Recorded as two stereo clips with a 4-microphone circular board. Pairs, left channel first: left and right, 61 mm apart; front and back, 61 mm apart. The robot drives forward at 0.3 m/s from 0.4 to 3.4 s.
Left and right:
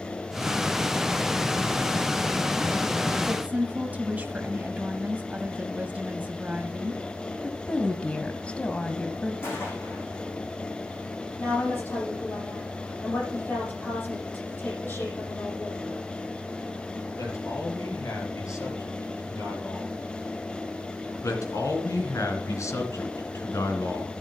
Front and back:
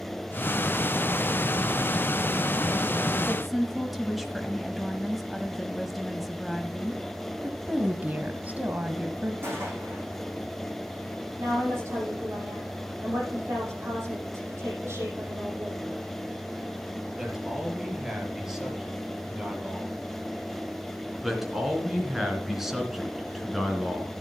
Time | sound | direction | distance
3.2 | a woman speaking | 85° right | 1.0 m
7.4 | a woman speaking | 140° left | 1.4 m
9.4 | a gunshot | 130° left | 8 m
11.4 | a woman speaking | 140° left | 7.5 m
17.2 | a man speaking | 100° left | 4 m
21.2 | a man speaking | 95° left | 2.5 m